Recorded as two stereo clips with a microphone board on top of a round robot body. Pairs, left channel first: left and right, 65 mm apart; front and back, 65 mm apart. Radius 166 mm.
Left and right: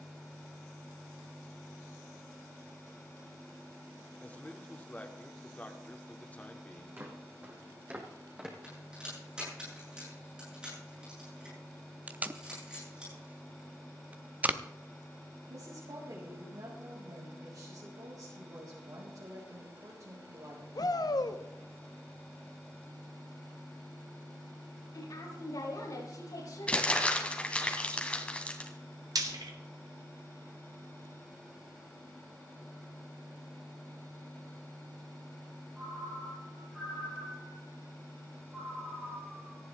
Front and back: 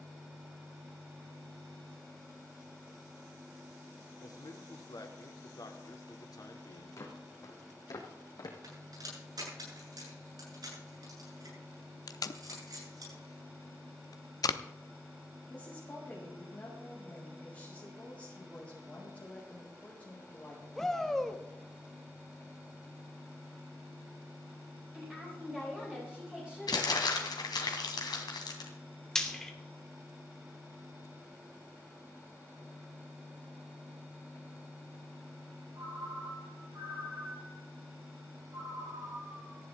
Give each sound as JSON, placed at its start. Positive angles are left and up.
{"t": 4.2, "sound": "a man speaking", "azimuth_deg": 20, "distance_m": 2.5}
{"t": 7.0, "sound": "footsteps", "azimuth_deg": -35, "distance_m": 3.5}
{"t": 8.6, "sound": "a crack", "azimuth_deg": -170, "distance_m": 9.0}
{"t": 12.1, "sound": "tape being pulled", "azimuth_deg": -25, "distance_m": 0.6}
{"t": 15.5, "sound": "a woman speaking", "azimuth_deg": -65, "distance_m": 6.0}
{"t": 20.8, "sound": "a shout", "azimuth_deg": 85, "distance_m": 1.3}
{"t": 24.9, "sound": "a woman speaking", "azimuth_deg": 105, "distance_m": 5.0}
{"t": 26.7, "sound": "crumpling", "azimuth_deg": 15, "distance_m": 2.0}
{"t": 29.1, "sound": "frying", "azimuth_deg": -80, "distance_m": 2.5}
{"t": 35.7, "sound": "a ringtone", "azimuth_deg": -175, "distance_m": 9.5}